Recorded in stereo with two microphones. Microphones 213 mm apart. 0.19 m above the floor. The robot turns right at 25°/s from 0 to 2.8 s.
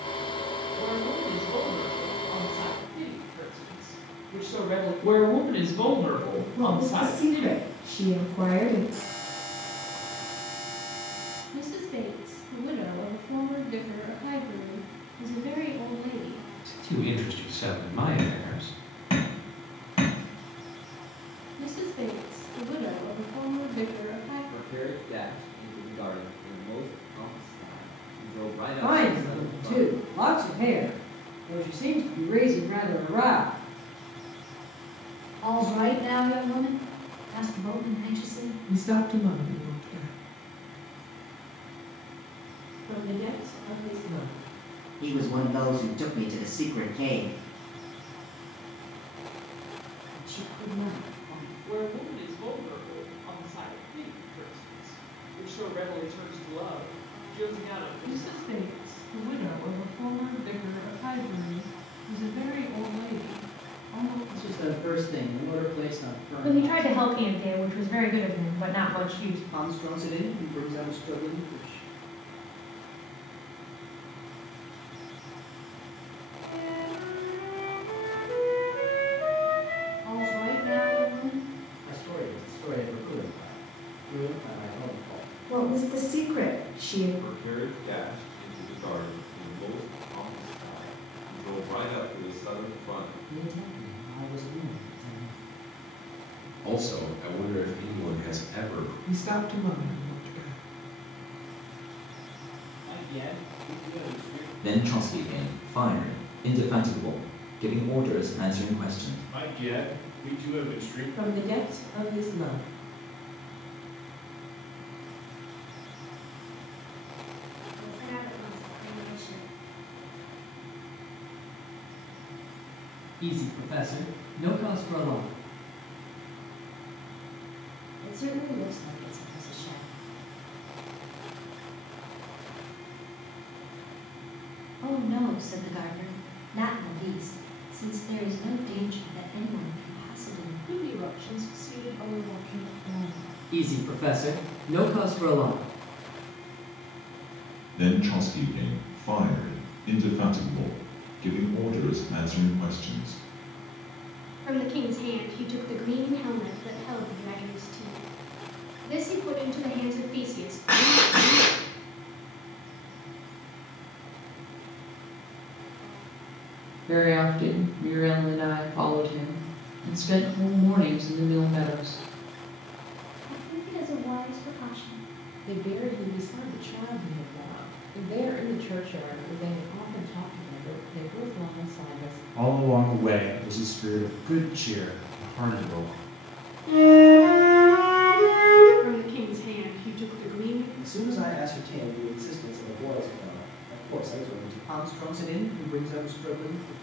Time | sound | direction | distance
0.8 | a woman speaking | 25° left | 1.3 m
5.0 | a woman speaking | 35° left (ahead or behind) | 1.5 m
6.5 | a woman speaking | 15° left (ahead or behind) | 1.5 m
8.9 | a buzzer | 45° right (ahead or behind) | 0.7 m
11.5 | a woman speaking | 40° right (ahead or behind) | 1.5 m
16.6 | a man speaking | 30° left (ahead or behind) | 1.2 m
18.2 | hammering | 25° left (ahead or behind) | 1.3 m
21.6 | a woman speaking | 25° right (ahead or behind) | 1.0 m
24.5 | a man speaking | 40° left (ahead or behind) | 2.5 m
28.8 | a woman speaking | 20° right (ahead or behind) | 1.0 m
35.4 | a woman speaking | 20° left (ahead or behind) | 1.1 m
38.7 | a woman speaking | 5° right (ahead or behind) | 1.7 m
42.9 | a woman speaking | 15° right (ahead or behind) | 1.3 m
45.0 | a man speaking | 25° left (ahead or behind) | 1.3 m
50.1 | a woman speaking | 25° left (ahead or behind) | 1.2 m
51.6 | a woman speaking | centre (ahead or behind) | 1.2 m
58.0 | a woman speaking | 5° right (ahead or behind) | 1.3 m
64.3 | a man speaking | 45° left (ahead or behind) | 2.5 m
66.4 | a woman speaking | 20° left (ahead or behind) | 1.1 m
69.5 | a man speaking | 45° left (ahead or behind) | 1.9 m
76.4 | a flute | 55° left (ahead or behind) | 1.1 m
80.0 | a woman speaking | 15° left (ahead or behind) | 1.3 m
81.8 | a man speaking | 25° left (ahead or behind) | 1.4 m
85.5 | a woman speaking | 35° left (ahead or behind) | 1.9 m
87.2 | a man speaking | 25° left (ahead or behind) | 1.2 m
93.3 | a man speaking | 30° right (ahead or behind) | 1.2 m
96.6 | a man speaking | 15° left (ahead or behind) | 1.4 m
99.1 | a woman speaking | 35° left (ahead or behind) | 1.2 m
102.8 | a man speaking | 30° left (ahead or behind) | 1.8 m
104.6 | a man speaking | 10° left (ahead or behind) | 1.7 m
109.3 | a man speaking | 5° left (ahead or behind) | 1.9 m
111.2 | a woman speaking | 15° right (ahead or behind) | 1.5 m
117.8 | a woman speaking | 45° left (ahead or behind) | 2 m
123.2 | a man speaking | 10° right (ahead or behind) | 1.5 m
128.0 | a woman speaking | 45° left (ahead or behind) | 1.4 m
134.8 | a woman speaking | 10° left (ahead or behind) | 1.4 m
140.7 | a woman speaking | 15° left (ahead or behind) | 1.1 m
143.5 | a man speaking | 10° left (ahead or behind) | 1.6 m
147.8 | a man speaking | 35° left (ahead or behind) | 2 m
154.4 | a woman speaking | centre (ahead or behind) | 1.1 m
160.7 | a drill | 10° left (ahead or behind) | 0.8 m
166.9 | a woman speaking | 15° left (ahead or behind) | 1.8 m
173.3 | a woman speaking | 40° left (ahead or behind) | 1.3 m
175.5 | a woman speaking | 30° left (ahead or behind) | 1.3 m
182.3 | a man speaking | 15° right (ahead or behind) | 1.1 m
186.7 | a flute | 15° left (ahead or behind) | 1.5 m
188.8 | a woman speaking | 30° left (ahead or behind) | 1.4 m
190.8 | a man speaking | 45° left (ahead or behind) | 2.5 m
194.7 | a man speaking | 15° left (ahead or behind) | 1.4 m